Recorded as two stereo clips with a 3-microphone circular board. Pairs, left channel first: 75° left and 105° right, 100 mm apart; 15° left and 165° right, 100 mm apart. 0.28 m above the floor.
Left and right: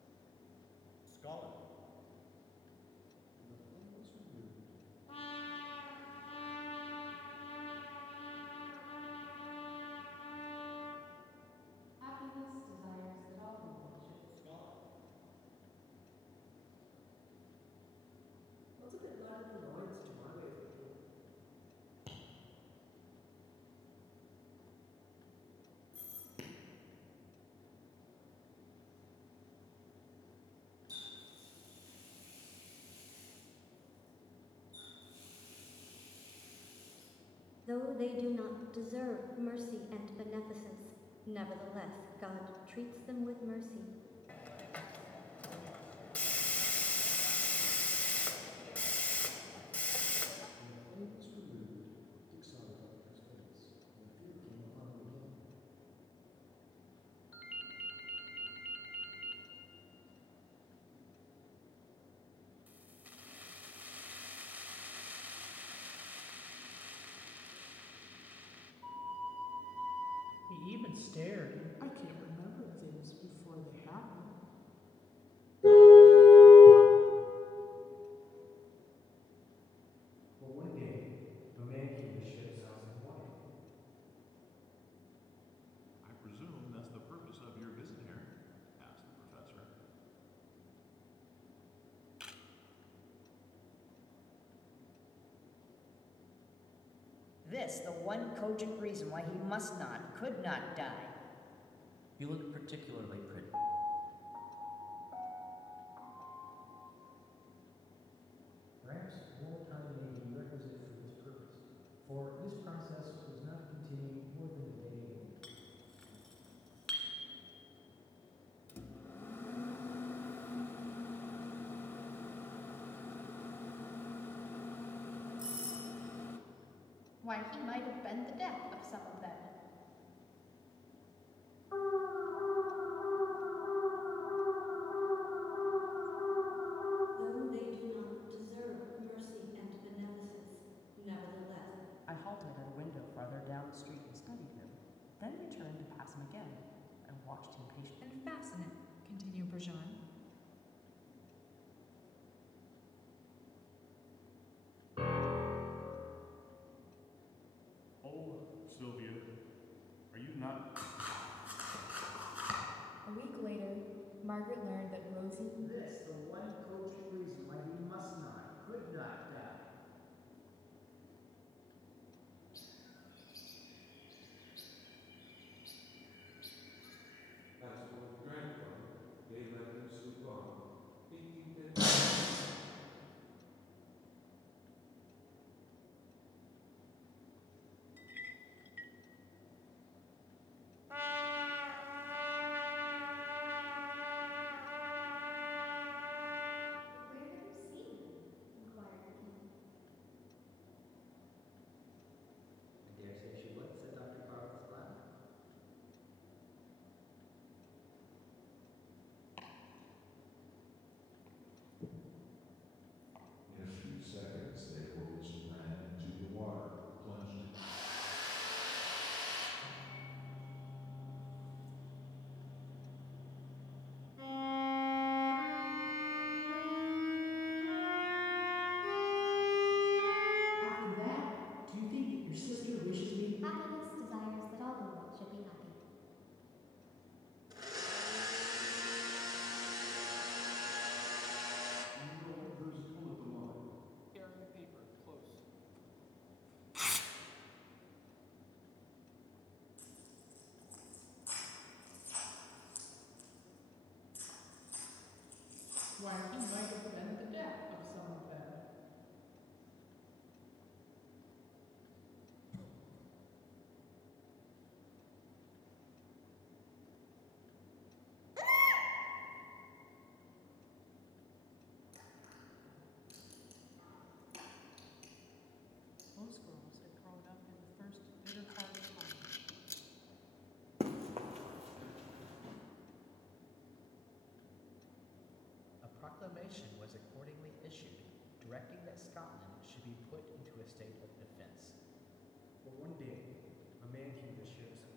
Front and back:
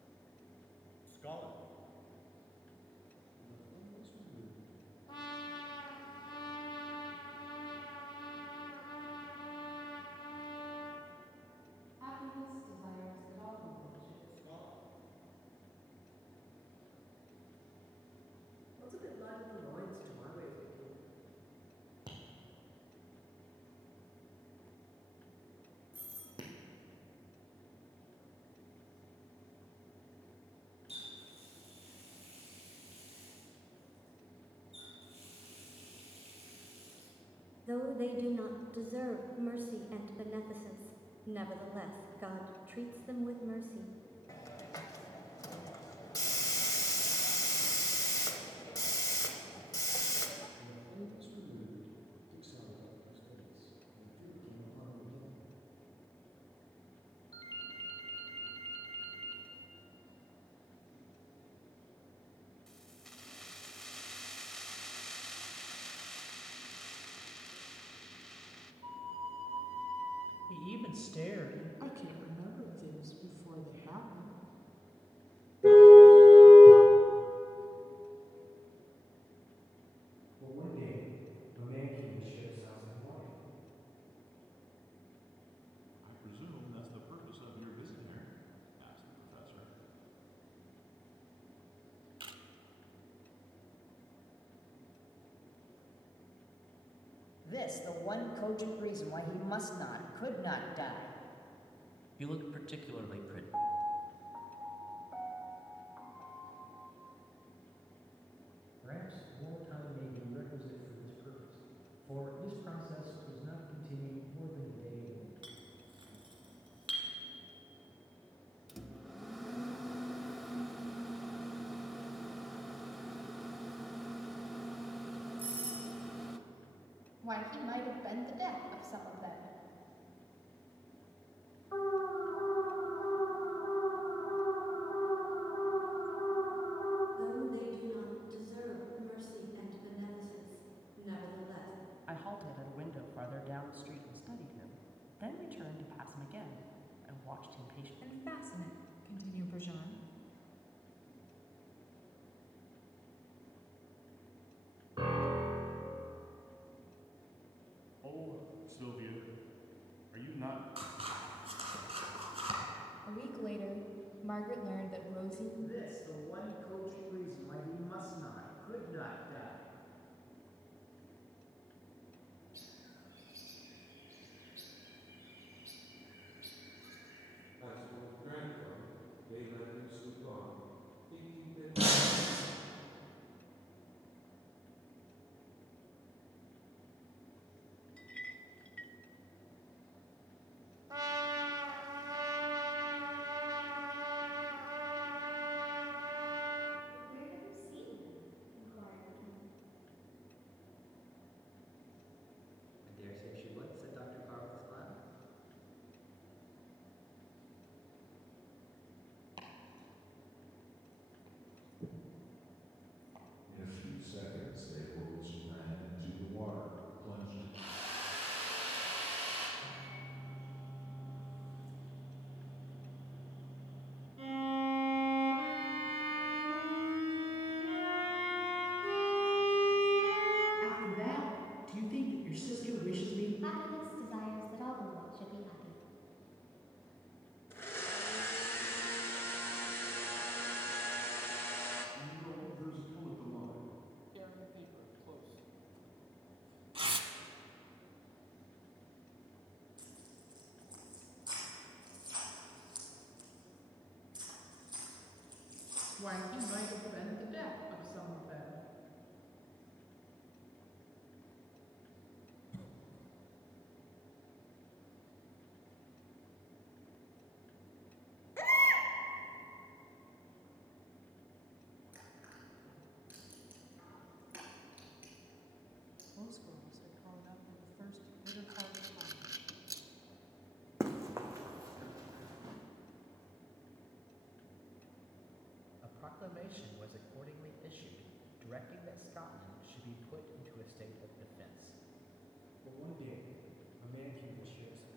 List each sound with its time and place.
1.1 s a man speaking: 75° left, 1.7 m
3.4 s a man speaking: 145° right, 3.5 m
5.1 s a trumpet: 60° left, 1.4 m
12.0 s a woman speaking: 105° right, 2.5 m
14.3 s a man speaking: 110° right, 4.5 m
18.8 s a man speaking: 95° right, 4 m
22.1 s tapping: 120° right, 2.5 m
25.9 s a doorbell: 140° left, 2.5 m
30.9 s a running tap: 160° right, 5 m
37.7 s a woman speaking: 155° right, 1.0 m
44.3 s a hiss: 10° left, 1.0 m
50.6 s a man speaking: 155° right, 4 m
57.3 s a ringtone: 25° right, 1.1 m
62.7 s keys jangling: 65° right, 0.7 m
68.8 s a flute: 175° left, 1.5 m
70.5 s a woman speaking: 60° right, 1.0 m
71.8 s a woman speaking: 140° left, 2 m
75.6 s a car horn: 125° left, 2.5 m
80.4 s a man speaking: 175° left, 3.5 m
86.0 s a man speaking: 170° left, 2 m
92.2 s a camera shutter: 175° left, 0.6 m
97.5 s a woman speaking: 10° right, 1.4 m
102.2 s a man speaking: 70° right, 1.4 m
103.5 s a piano: 100° right, 1.2 m
108.8 s a man speaking: 95° right, 1.9 m
115.4 s a clink: 160° left, 1.6 m
118.7 s a microwave: 105° left, 0.7 m
125.4 s a doorbell: 100° right, 3 m
127.2 s a woman speaking: 155° left, 2.0 m
131.7 s an alarm: 45° left, 1.6 m
137.2 s a woman speaking: 115° right, 4 m
142.1 s a woman speaking: 125° left, 1.3 m
148.0 s a woman speaking: 5° right, 1.3 m
155.0 s a piano: 125° right, 3 m
158.0 s a man speaking: 140° left, 1.9 m
160.8 s scissors: straight behind, 2 m
163.1 s a woman speaking: 60° right, 1.6 m
165.6 s a woman speaking: 55° right, 3 m
172.5 s a bird: 135° left, 1.9 m
177.6 s a man speaking: 130° right, 4.5 m
181.8 s breaking glass: 155° right, 5 m
188.0 s a clink: 55° right, 0.6 m
190.9 s a trumpet: 155° right, 0.8 m
196.9 s a woman speaking: 155° right, 4.5 m
202.9 s a man speaking: 75° right, 3.5 m
209.4 s chopping: 150° left, 1.8 m
213.5 s a man speaking: 115° right, 6 m
217.5 s a drill: 150° right, 3.5 m
219.6 s a microwave: 135° left, 2.5 m
224.2 s a violin: 155° right, 3 m
230.6 s a woman speaking: 70° right, 6 m
233.4 s a woman speaking: 65° right, 1.8 m
237.5 s a blender: 50° right, 1.4 m
241.9 s a man speaking: 75° right, 2.5 m
244.2 s tearing paper: 165° left, 0.9 m
249.8 s tearing paper: 145° left, 2.5 m
256.0 s a woman speaking: 85° right, 3 m
262.5 s a cough: 60° left, 1.3 m
268.4 s a baby crying: 50° right, 1.2 m
271.9 s crushing: 95° right, 3.5 m
276.2 s a woman speaking: 150° left, 1.3 m
278.3 s breathing: 135° left, 0.6 m
280.8 s running footsteps: 105° right, 1.0 m; by 282.6 s 110° right, 2.5 m
285.8 s a man speaking: 155° left, 1.0 m
292.6 s a man speaking: 170° left, 3 m